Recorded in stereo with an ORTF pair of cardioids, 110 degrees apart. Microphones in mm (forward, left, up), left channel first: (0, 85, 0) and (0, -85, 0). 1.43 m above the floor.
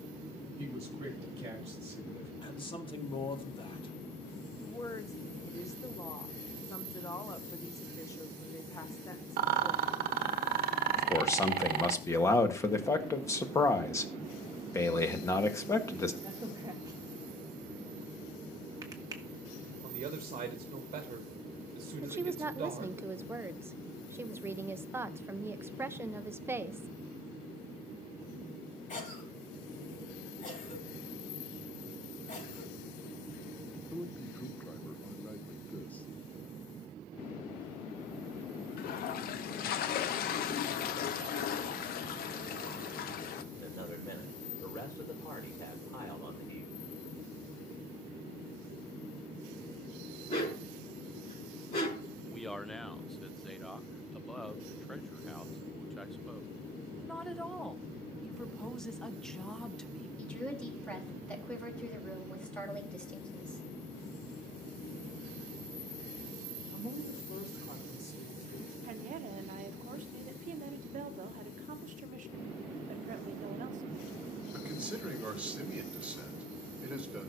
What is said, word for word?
He was quick to catch the significance. And something more than that. Words, it is the law. Sums it all up for these officials when they pass sentences. Or something must be allowed for the effect of surprise. Bailey had not expected this. That's okay. On the other side, it's no better. As soon but as she was not listening to his words. She was reading his thoughts from the expression of his face. Now, said Zadok, above the treasure house of which I spoke. Not at all. He proposes a job to me. He drew a deep breath that quivered through the room with startling distinctness. I'm only the first conference. Henrietta and I, of course, knew that Piametta de Belleville had accomplished her mission, but apparently no one else knew. But considering our simian descent, it has done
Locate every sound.
0.6 s a man speaking: 20° right, 3 m
2.4 s a man speaking: 30° left, 1.9 m
4.6 s a woman speaking: 20° left, 1.2 m
9.4 s a rattle: 65° right, 1.1 m
10.9 s a man speaking: 20° left, 1.4 m
16.2 s a crack: 20° right, 1.7 m
19.8 s a man speaking: 45° right, 1.4 m
22.0 s a woman speaking: 15° right, 0.7 m
28.9 s a cough: 45° left, 6 m
33.9 s a man speaking: 10° left, 1.1 m
38.8 s a toilet flushing: 70° left, 0.7 m
43.5 s a man speaking: 20° left, 5 m
50.3 s a dog barking: 35° left, 5.5 m
52.2 s a man speaking: straight ahead, 0.5 m
57.0 s a woman speaking: 5° left, 1.1 m
60.2 s a woman speaking: 5° left, 3.5 m
66.7 s a woman speaking: 45° left, 4.5 m
68.8 s a woman speaking: 55° right, 1.0 m
74.5 s a man speaking: 10° right, 3 m